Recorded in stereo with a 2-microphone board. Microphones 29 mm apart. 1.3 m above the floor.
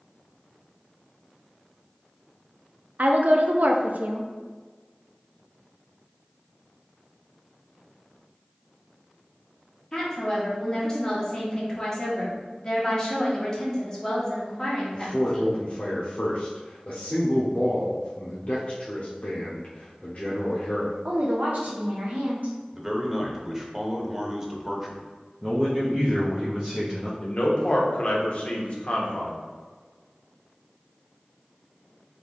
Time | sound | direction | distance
3.0 | a woman speaking | 65° right (ahead or behind) | 0.5 m
9.9 | a woman speaking | 15° left (ahead or behind) | 1.4 m
14.9 | a man speaking | 40° left (ahead or behind) | 0.7 m
21.1 | a woman speaking | 65° right (ahead or behind) | 0.6 m
22.7 | a man speaking | 15° right (ahead or behind) | 0.9 m
25.4 | a man speaking | 20° right (ahead or behind) | 0.9 m
27.2 | a man speaking | 35° left (ahead or behind) | 1.1 m